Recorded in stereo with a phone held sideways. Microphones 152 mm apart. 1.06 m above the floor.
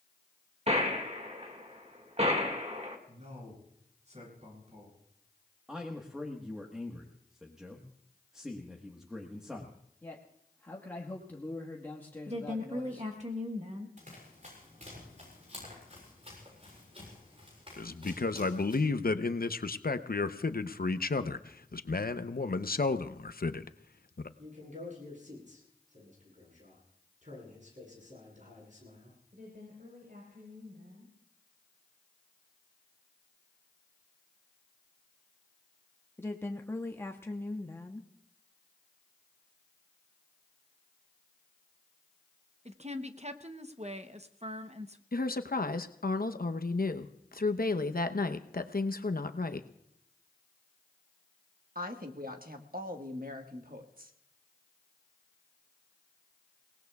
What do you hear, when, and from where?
0.7 s a gunshot: 45° right (ahead or behind), 1.9 m
3.1 s a man speaking: 50° right (ahead or behind), 6.5 m
5.7 s a man speaking: 5° right (ahead or behind), 1.4 m
10.0 s a man speaking: 15° left (ahead or behind), 1.5 m
12.3 s a woman speaking: 45° right (ahead or behind), 1.4 m
14.0 s running footsteps: 55° right (ahead or behind), 6.5 m; by 18.8 s 35° right (ahead or behind), 8 m
17.8 s a man speaking: 80° left, 0.7 m
24.4 s a man speaking: 55° right (ahead or behind), 10 m
29.3 s a woman speaking: 85° right, 4.5 m
36.2 s a woman speaking: 15° left (ahead or behind), 0.7 m
42.6 s a woman speaking: 45° right (ahead or behind), 0.8 m
45.1 s a woman speaking: 75° left (ahead or behind), 0.9 m
51.8 s a woman speaking: 75° right (ahead or behind), 1.3 m